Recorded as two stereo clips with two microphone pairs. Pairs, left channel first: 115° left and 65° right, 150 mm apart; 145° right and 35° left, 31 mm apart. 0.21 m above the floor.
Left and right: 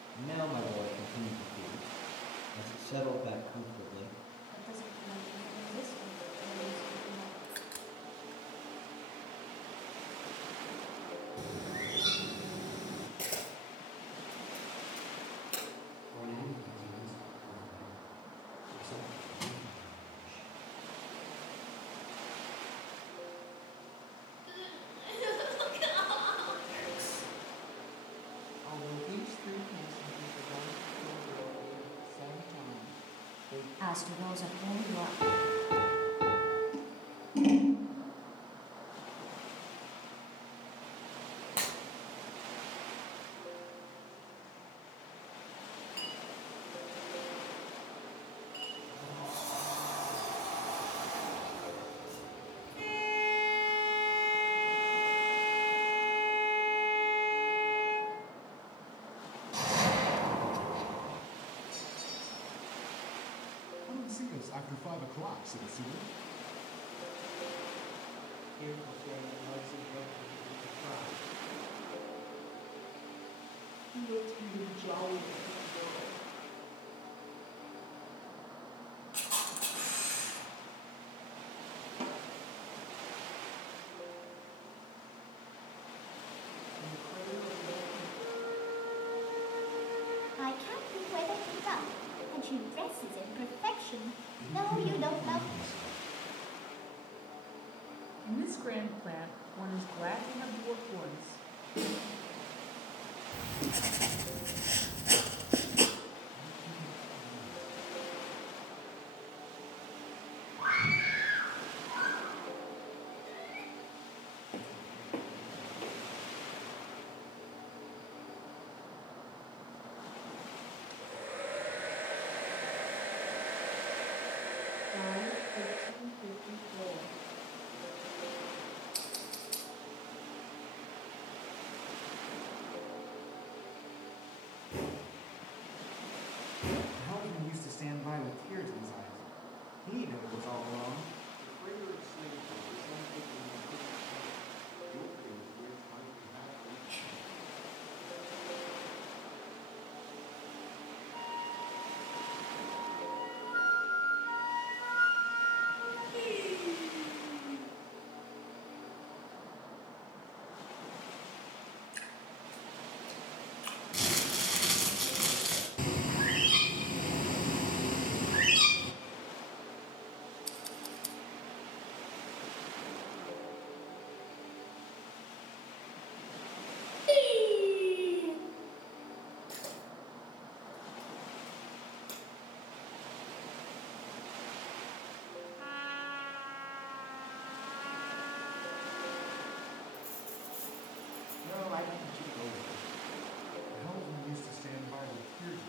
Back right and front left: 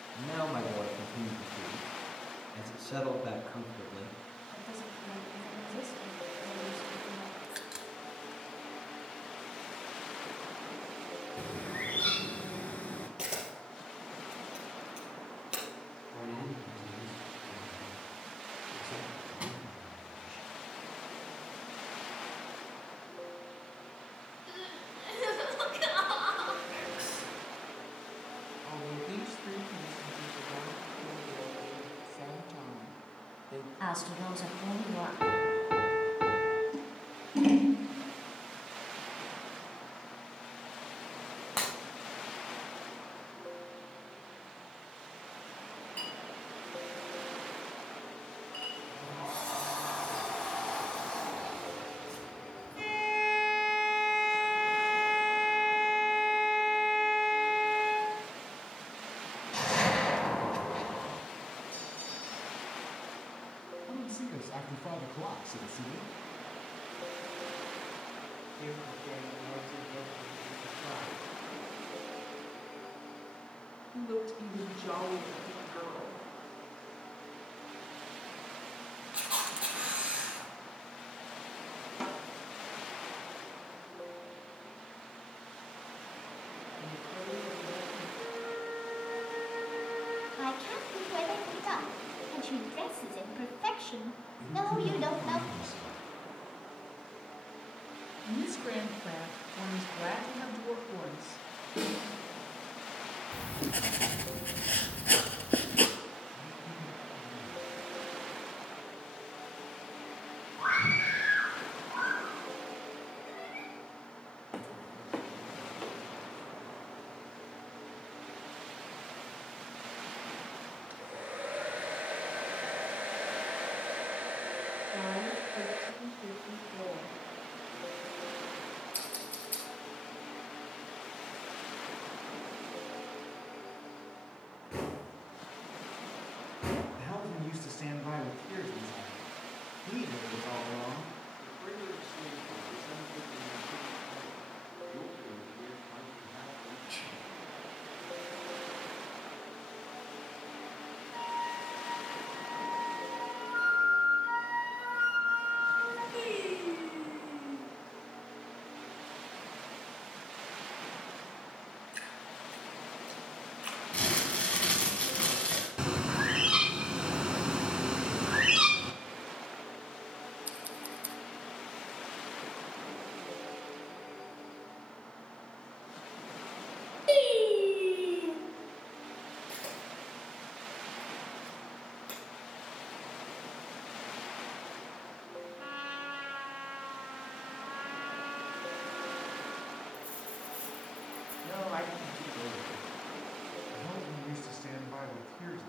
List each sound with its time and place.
0.1 s a man speaking: 130° left, 1.7 m
4.5 s a woman speaking: 130° left, 1.3 m
7.4 s a crack: 50° left, 0.7 m
11.4 s a bird: 125° right, 1.1 m
13.2 s a camera shutter: 100° left, 3 m
16.1 s a man speaking: 105° left, 4.5 m
19.4 s crushing: 20° left, 0.8 m
24.5 s crying: 110° left, 1.3 m
26.7 s whispering: 80° left, 2.5 m
28.6 s a woman speaking: 30° right, 1.1 m
33.8 s a woman speaking: 105° right, 1.3 m
35.2 s a piano: 25° right, 1.4 m
36.7 s scissors: 110° left, 2.5 m
41.6 s breaking glass: 140° left, 1.9 m
46.0 s a clink: 145° right, 2.5 m
48.7 s a sliding door: 155° left, 4 m
52.8 s a violin: 30° right, 1.7 m
59.5 s a whoosh: 100° right, 1.3 m
61.7 s a bell: 155° right, 3.5 m
63.9 s a man speaking: 165° right, 1.3 m
68.6 s a man speaking: 130° right, 2 m
73.9 s a woman speaking: 135° left, 2 m
79.1 s a camera shutter: 85° left, 2.0 m
82.0 s a snare drum: 45° right, 1.1 m
86.8 s a woman speaking: 10° left, 1.9 m
88.2 s a flute: 75° left, 1.2 m
90.4 s a woman speaking: 175° right, 1.1 m
94.4 s a man speaking: 100° left, 2.5 m
98.2 s a woman speaking: 30° right, 1.1 m
101.8 s a snare drum: 105° left, 4 m
103.3 s writing: 135° right, 0.6 m
106.3 s a man speaking: 20° left, 2.0 m
110.6 s a scream: 155° right, 3.5 m
114.5 s footsteps: 135° left, 0.9 m; by 121.9 s 160° left, 7 m
120.9 s a hair dryer: 10° left, 1.0 m
124.9 s a woman speaking: 60° left, 2.5 m
128.9 s scissors: 160° right, 2 m
134.7 s knocking: 145° left, 3 m
136.9 s a man speaking: straight behind, 1.4 m
141.4 s a man speaking: 15° right, 1.8 m
146.9 s whispering: 55° right, 2.5 m
151.1 s a flute: 50° left, 1.4 m
156.1 s singing: 120° left, 3 m
161.9 s dripping: 50° left, 2.5 m
163.9 s crumpling: 155° right, 1.6 m
165.8 s a bird: 90° left, 0.5 m
170.5 s scissors: 25° left, 0.6 m
177.1 s singing: 120° left, 2.5 m
179.5 s a camera shutter: 170° left, 3.5 m
185.6 s a trumpet: 10° left, 0.9 m
189.9 s a dropped coin: 70° left, 2.5 m
191.4 s a man speaking: 115° right, 1.7 m
193.7 s a man speaking: 120° right, 1.4 m